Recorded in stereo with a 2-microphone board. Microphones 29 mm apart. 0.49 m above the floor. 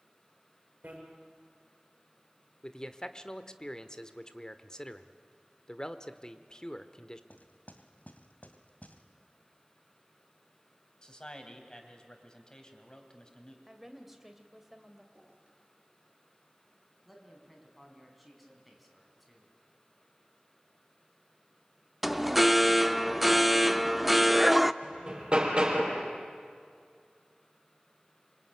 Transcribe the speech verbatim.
with the affectional experiences which we are considering, the relatively pure condition. Society at his representation wrote to Mister Newton. I remonstrated with them on the whole. Let me imprint upon your cheeks a base or two.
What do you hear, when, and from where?
0.8 s a bicycle bell: 85° right, 6.5 m
2.6 s a man speaking: 25° left (ahead or behind), 1.3 m
7.3 s knocking: 60° left (ahead or behind), 2 m
11.0 s a man speaking: 30° left (ahead or behind), 3.5 m
13.7 s a woman speaking: 10° right (ahead or behind), 2.5 m
15.2 s dripping: 45° right (ahead or behind), 8 m
17.1 s a man speaking: centre (ahead or behind), 5 m
22.0 s an alarm: centre (ahead or behind), 0.6 m
24.8 s hammering: 35° right (ahead or behind), 4.5 m